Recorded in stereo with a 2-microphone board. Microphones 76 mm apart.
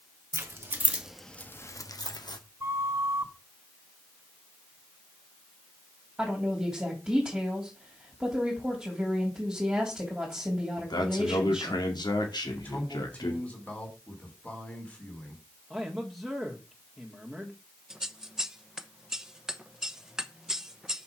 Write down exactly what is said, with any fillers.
I don't know the exact details, but the reports are very enthusiastic about symbiotic That's relations. That's another transaction. Tumble teams about with a fine feeling. I am observed, he murmured.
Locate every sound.
0.3 s keys jangling: 40° right (ahead or behind), 1.6 m; by 2.4 s 75° left (ahead or behind), 1.6 m
2.6 s a flute: 40° right (ahead or behind), 1.6 m
6.2 s a woman speaking: 10° right (ahead or behind), 3 m
10.8 s a man speaking: 80° left, 2 m
12.5 s a man speaking: 20° left (ahead or behind), 3.5 m
15.7 s a man speaking: 5° left (ahead or behind), 1.8 m
17.9 s scissors: 5° right (ahead or behind), 0.7 m